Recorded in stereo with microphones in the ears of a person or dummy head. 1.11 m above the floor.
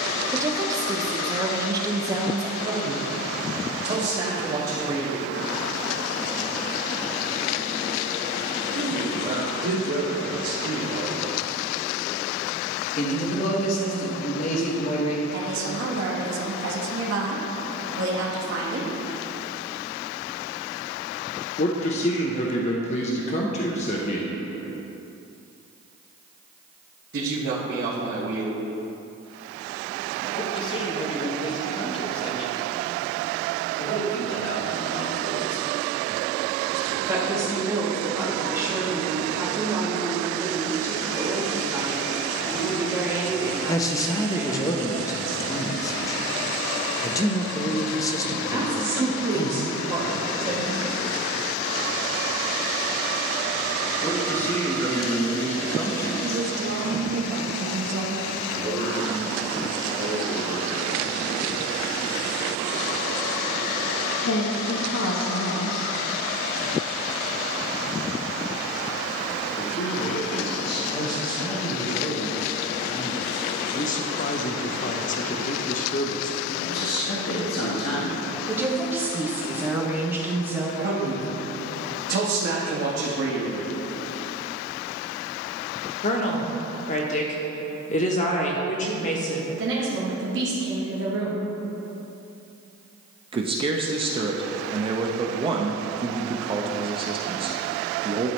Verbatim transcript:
The different species are arranged in zones of coding. Tell staff to watch for you. Individual business and basic learning. Tradisional organism proses penyebaran. Way out to find it. What decision have you been pleased to come to, said he? Did you knock me off my wheel? What decision have you been pleased to come to, said he? That this new bill is the part of the showing that having long term activities to the working time, you will be very angry. As society is organized in finance, I do not believe the system has some clues for what decision have you been pleased to come to? Just drawing pickup plans on then the time. The different species are arranged in zone coding. Tell Snap to watch his radio. Colonel, cried Dick, it is I, Richard Mason. The next moment, the beast came into the room. Could scarcely stir it, and there was but one whom he could call to his assistance. The old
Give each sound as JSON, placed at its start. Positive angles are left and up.
{"t": 0.3, "sound": "a woman speaking", "side_deg": -15, "distance_m": 0.8}
{"t": 2.6, "sound": "a man speaking", "side_deg": -35, "distance_m": 1.2}
{"t": 8.8, "sound": "a man speaking", "side_deg": -85, "distance_m": 2.0}
{"t": 13.0, "sound": "a man speaking", "side_deg": 45, "distance_m": 1.4}
{"t": 15.3, "sound": "a woman speaking", "side_deg": -75, "distance_m": 1.4}
{"t": 21.6, "sound": "a man speaking", "side_deg": 30, "distance_m": 0.6}
{"t": 27.1, "sound": "a man speaking", "side_deg": -60, "distance_m": 1.4}
{"t": 30.3, "sound": "a man speaking", "side_deg": 35, "distance_m": 1.0}
{"t": 33.8, "sound": "a man speaking", "side_deg": 70, "distance_m": 2.5}
{"t": 37.0, "sound": "a woman speaking", "side_deg": -15, "distance_m": 2.0}
{"t": 43.7, "sound": "a man speaking", "side_deg": 15, "distance_m": 0.5}
{"t": 48.5, "sound": "a woman speaking", "side_deg": -20, "distance_m": 1.5}
{"t": 54.0, "sound": "a man speaking", "side_deg": 15, "distance_m": 1.1}
{"t": 56.2, "sound": "a woman speaking", "side_deg": -65, "distance_m": 1.0}
{"t": 58.4, "sound": "a man speaking", "side_deg": -35, "distance_m": 2.5}
{"t": 64.2, "sound": "a woman speaking", "side_deg": 70, "distance_m": 0.8}
{"t": 69.6, "sound": "a man speaking", "side_deg": 55, "distance_m": 1.1}
{"t": 70.9, "sound": "a man speaking", "side_deg": 25, "distance_m": 1.0}
{"t": 73.7, "sound": "a man speaking", "side_deg": 40, "distance_m": 0.5}
{"t": 76.5, "sound": "a man speaking", "side_deg": 80, "distance_m": 1.2}
{"t": 78.5, "sound": "a woman speaking", "side_deg": -5, "distance_m": 1.2}
{"t": 80.8, "sound": "a man speaking", "side_deg": -60, "distance_m": 1.1}
{"t": 86.0, "sound": "a woman speaking", "side_deg": 35, "distance_m": 0.9}
{"t": 89.5, "sound": "a woman speaking", "side_deg": -65, "distance_m": 1.6}
{"t": 93.3, "sound": "a man speaking", "side_deg": -25, "distance_m": 0.5}